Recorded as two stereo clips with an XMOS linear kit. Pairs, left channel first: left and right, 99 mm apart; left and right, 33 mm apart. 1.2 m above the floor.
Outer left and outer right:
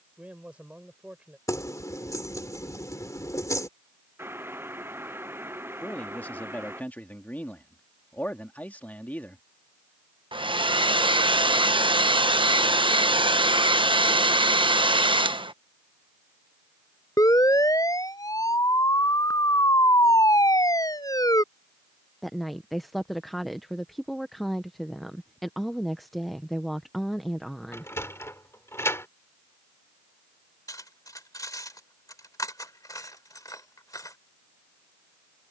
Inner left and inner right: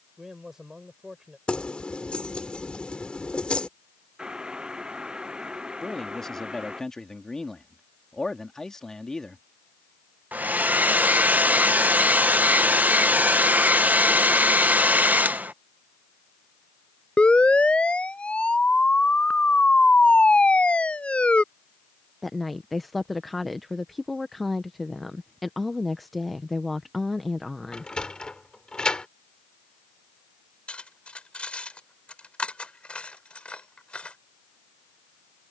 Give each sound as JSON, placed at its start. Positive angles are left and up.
{"t": 0.2, "sound": "a man speaking", "side_deg": -15}
{"t": 1.5, "sound": "keys jangling", "side_deg": 35}
{"t": 4.2, "sound": "boiling", "side_deg": -25}
{"t": 5.8, "sound": "a man speaking", "side_deg": 15}
{"t": 10.3, "sound": "a hair dryer", "side_deg": -60}
{"t": 17.2, "sound": "a siren", "side_deg": 40}
{"t": 22.2, "sound": "a woman speaking", "side_deg": 0}
{"t": 27.7, "sound": "a sliding door", "side_deg": 30}
{"t": 30.7, "sound": "cutlery clinking", "side_deg": 40}